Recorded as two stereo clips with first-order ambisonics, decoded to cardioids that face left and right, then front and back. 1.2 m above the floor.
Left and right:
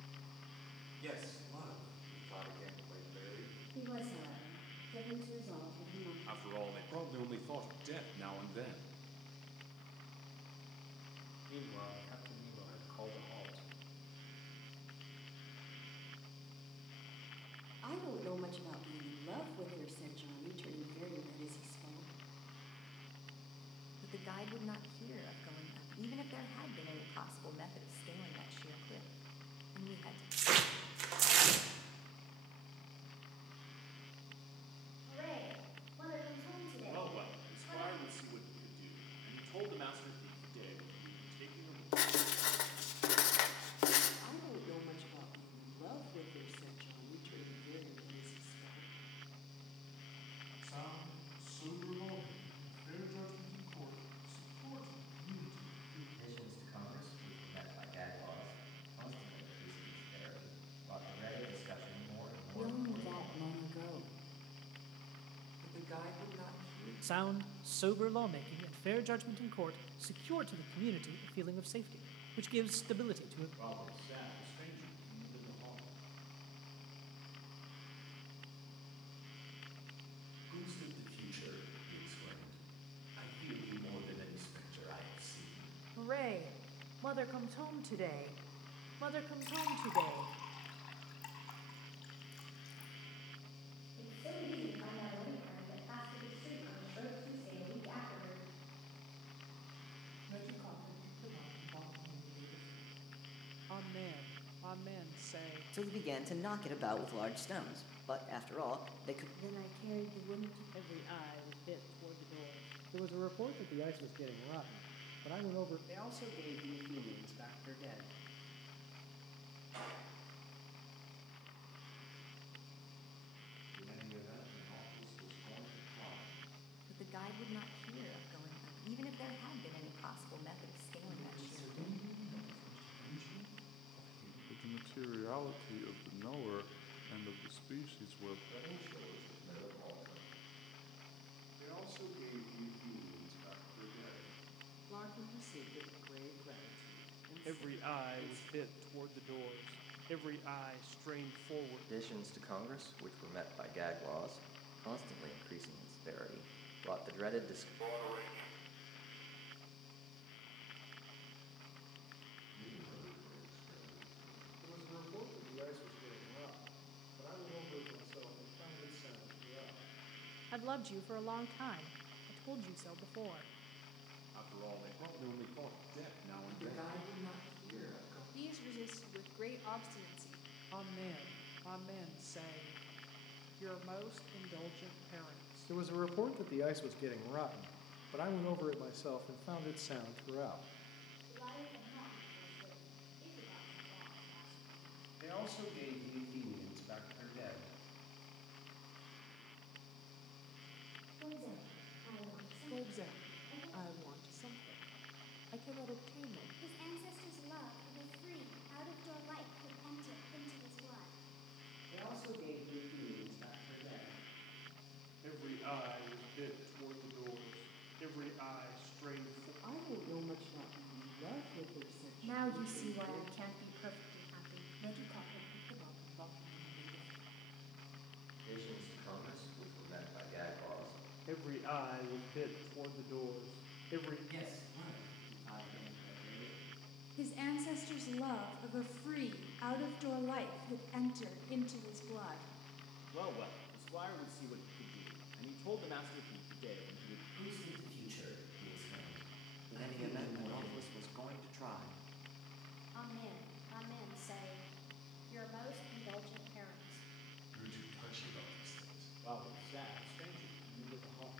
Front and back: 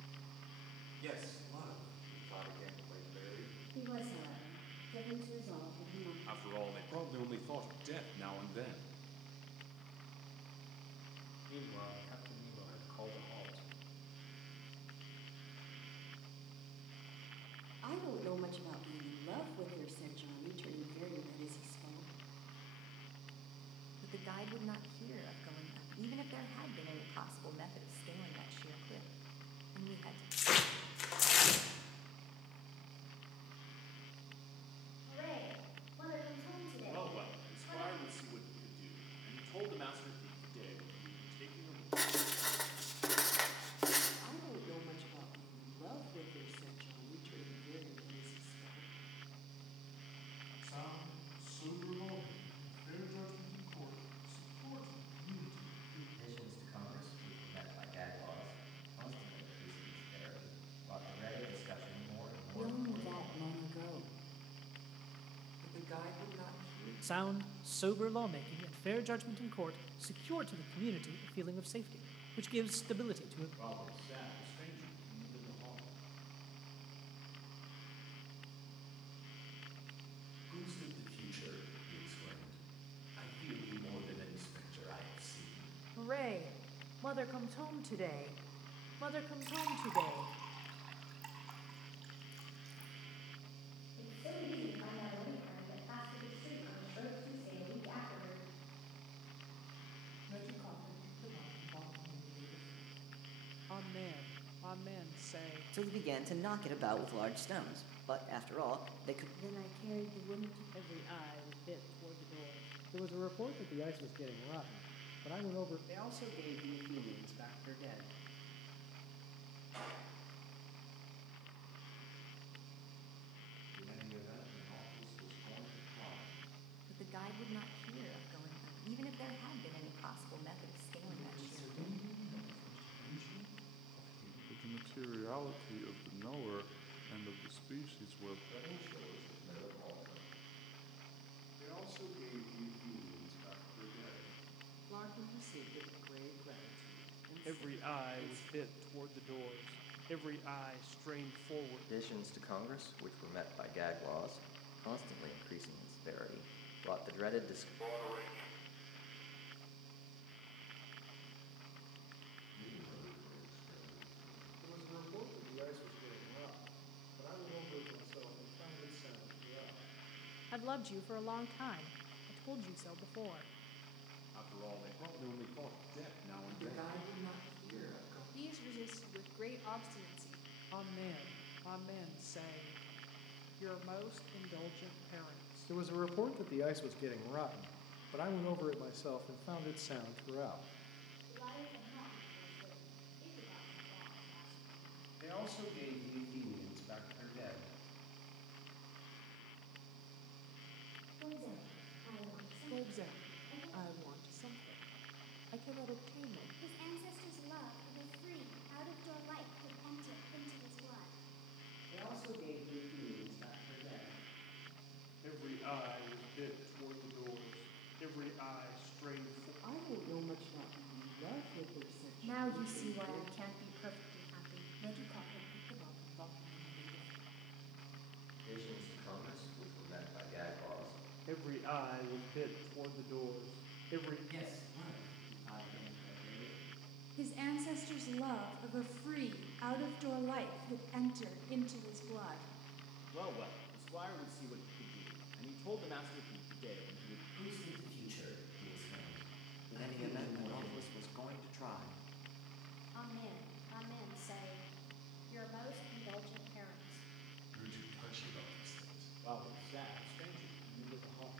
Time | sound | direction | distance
1.0 | a man speaking | 160° right | 5.5 m
3.8 | a woman speaking | 155° right | 2.5 m
6.3 | a man speaking | 140° right | 1.1 m
11.5 | a man speaking | 40° left | 2.5 m
17.8 | a woman speaking | 165° right | 1.9 m
24.0 | a woman speaking | 150° left | 1.4 m
30.3 | tearing paper | 50° right | 1.0 m
35.1 | a woman speaking | 10° right | 7 m
36.9 | a man speaking | 105° right | 3 m
41.9 | writing | 90° left | 1.2 m
44.2 | a woman speaking | 85° left | 2 m
50.6 | a man speaking | 35° left | 6 m
56.2 | a man speaking | 130° right | 9 m
62.5 | a woman speaking | 50° left | 1.7 m
65.6 | a woman speaking | 150° right | 4 m
67.0 | a man speaking | 110° right | 0.5 m
73.6 | a man speaking | 105° right | 6 m
80.5 | a man speaking | 100° right | 6.5 m
86.0 | a woman speaking | 115° right | 1.0 m
89.4 | a splash | 120° left | 2 m
94.0 | a woman speaking | 20° left | 7.5 m
100.3 | a woman speaking | 55° right | 6.5 m
103.7 | a woman speaking | 125° right | 0.7 m
105.7 | a man speaking | 165° left | 1.0 m
109.3 | a woman speaking | 110° right | 1.3 m
110.7 | a man speaking | 75° left | 0.8 m
112.9 | a man speaking | 65° right | 0.6 m
115.9 | a man speaking | 175° right | 2 m
119.7 | a gunshot | 110° right | 6.5 m
123.8 | a man speaking | 160° right | 6 m
126.9 | a woman speaking | 140° left | 1.7 m
131.1 | a woman speaking | 35° right | 4 m
134.5 | a man speaking | 105° left | 0.7 m
138.5 | a man speaking | 115° right | 8.5 m
141.6 | a man speaking | 85° right | 3.5 m
144.9 | a woman speaking | 165° left | 1.6 m
147.4 | a man speaking | 120° right | 0.6 m
151.9 | a man speaking | 20° right | 1.0 m
157.8 | a man speaking | 95° right | 3.5 m
162.5 | a man speaking | 10° right | 9 m
164.6 | a man speaking | 165° right | 5 m
170.5 | a woman speaking | 50° right | 0.5 m
174.3 | a man speaking | 70° right | 1.4 m
176.5 | a woman speaking | 175° right | 2.5 m
178.3 | a woman speaking | 55° left | 1.4 m
180.7 | a woman speaking | 5° right | 1.1 m
185.7 | a man speaking | 45° left | 0.9 m
191.3 | a woman speaking | 145° right | 3.5 m
195.2 | a man speaking | 50° left | 3.5 m
201.2 | a woman speaking | 145° right | 4 m
202.7 | a woman speaking | 170° left | 1.2 m
206.6 | a woman speaking | 175° left | 2.5 m
211.9 | a man speaking | 60° right | 6 m
215.2 | a man speaking | 40° right | 3 m
219.6 | a woman speaking | 145° right | 1.6 m
222.2 | a woman speaking | 125° right | 1.9 m
224.8 | a woman speaking | 120° right | 2.5 m
228.4 | a man speaking | 55° right | 5.5 m
231.3 | a man speaking | 145° left | 1.0 m
234.3 | a man speaking | 100° right | 8 m
237.2 | a woman speaking | 140° left | 2 m
243.1 | a man speaking | 70° left | 1.1 m
247.3 | a man speaking | 20° right | 7.5 m
249.7 | a man speaking | 35° right | 2 m
252.9 | a woman speaking | 40° left | 2.5 m
257.5 | a man speaking | 145° right | 5.5 m
259.2 | a man speaking | 165° right | 7 m